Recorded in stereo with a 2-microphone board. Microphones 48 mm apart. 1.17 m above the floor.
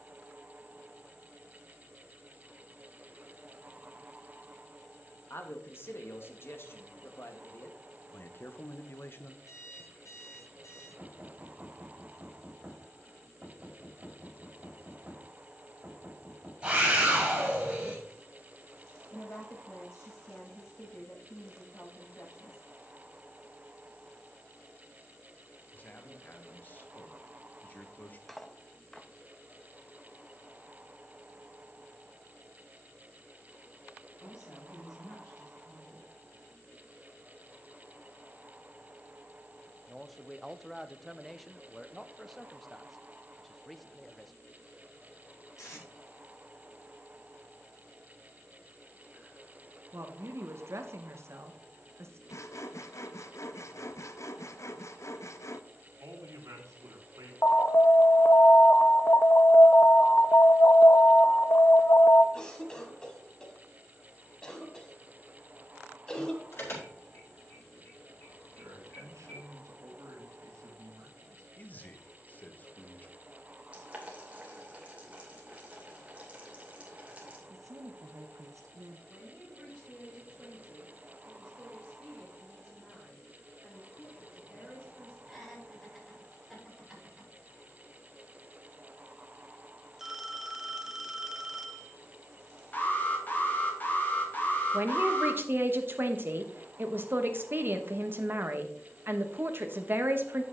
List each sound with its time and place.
5.3 s a man speaking: 45° left (ahead or behind), 1.4 m
8.1 s a man speaking: 45° left (ahead or behind), 0.8 m
9.5 s an alarm clock: 65° left (ahead or behind), 3 m
11.0 s knocking: 25° right (ahead or behind), 3 m
16.6 s a scream: 20° right (ahead or behind), 3.5 m
19.1 s a woman speaking: 50° left (ahead or behind), 6 m
25.7 s a man speaking: 35° left (ahead or behind), 1.3 m
28.3 s cutlery clinking: 5° left (ahead or behind), 0.6 m
34.2 s a woman speaking: 90° left, 4.5 m
39.9 s a man speaking: centre (ahead or behind), 0.5 m
45.6 s tape being pulled: 70° left (ahead or behind), 5 m
49.9 s a woman speaking: 55° right (ahead or behind), 1.1 m
52.3 s sawing: 65° left (ahead or behind), 0.6 m
56.0 s a man speaking: 85° right, 3 m
57.4 s an alarm: 50° left (ahead or behind), 0.6 m
62.3 s a cough: 15° left (ahead or behind), 2.5 m
66.5 s an alarm: 50° left (ahead or behind), 3.5 m
68.6 s a man speaking: 70° right (ahead or behind), 2 m
71.6 s a man speaking: 35° left (ahead or behind), 1.1 m
73.7 s boiling: 25° right (ahead or behind), 2.5 m
77.5 s a woman speaking: 85° right, 0.7 m
79.1 s a man speaking: 15° left (ahead or behind), 4 m
85.2 s laughter: centre (ahead or behind), 5 m
90.0 s a phone ringing: 5° right (ahead or behind), 0.8 m
92.7 s an alarm: 30° left (ahead or behind), 1.8 m
94.7 s a man speaking: 45° right (ahead or behind), 1.0 m